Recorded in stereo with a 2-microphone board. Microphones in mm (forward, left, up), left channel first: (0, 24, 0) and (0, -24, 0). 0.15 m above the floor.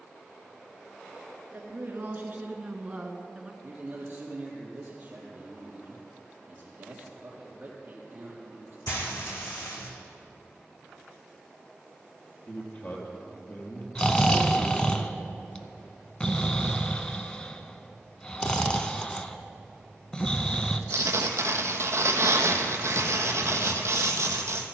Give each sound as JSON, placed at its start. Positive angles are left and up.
{"t": 1.5, "sound": "a woman speaking", "side_deg": -50, "distance_m": 2.0}
{"t": 3.6, "sound": "a man speaking", "side_deg": -35, "distance_m": 4.5}
{"t": 8.9, "sound": "frying", "side_deg": 55, "distance_m": 2.0}
{"t": 12.5, "sound": "a man speaking", "side_deg": 50, "distance_m": 4.0}
{"t": 13.9, "sound": "snoring", "side_deg": 20, "distance_m": 0.7}
{"t": 20.9, "sound": "tearing paper", "side_deg": -80, "distance_m": 1.2}